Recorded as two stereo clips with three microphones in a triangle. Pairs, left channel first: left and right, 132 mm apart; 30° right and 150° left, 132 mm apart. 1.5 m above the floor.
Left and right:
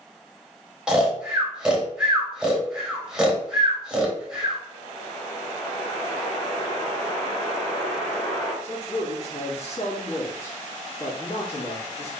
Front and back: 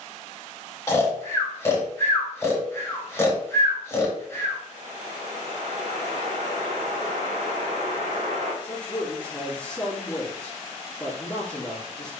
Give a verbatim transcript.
Such words have some weight, but not enough to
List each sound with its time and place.
0.9 s snoring: 15° right, 1.3 m
4.7 s a whoosh: 135° left, 2.0 m
8.6 s a man speaking: 50° left, 1.8 m